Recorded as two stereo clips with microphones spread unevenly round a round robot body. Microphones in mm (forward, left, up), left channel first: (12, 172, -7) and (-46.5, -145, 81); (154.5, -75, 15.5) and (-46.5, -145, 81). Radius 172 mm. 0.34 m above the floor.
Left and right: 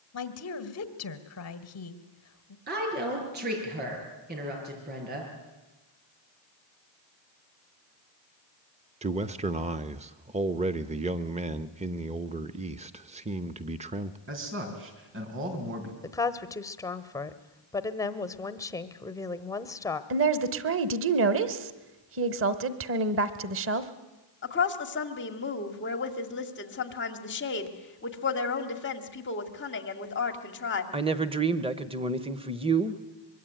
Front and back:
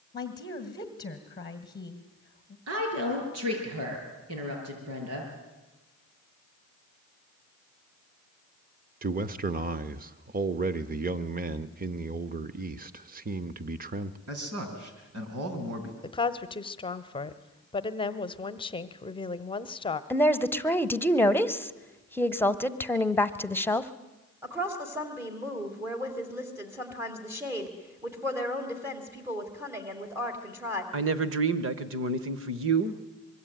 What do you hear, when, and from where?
0.1 s a woman speaking: 80° left, 1.7 m
2.7 s a woman speaking: 165° right, 7 m
9.0 s a man speaking: straight behind, 0.8 m
14.3 s a man speaking: 155° right, 4.5 m
16.0 s a woman speaking: 25° left, 1.0 m
20.1 s a woman speaking: 45° right, 1.2 m
24.4 s a woman speaking: 110° left, 2.5 m
30.9 s a woman speaking: 175° left, 1.2 m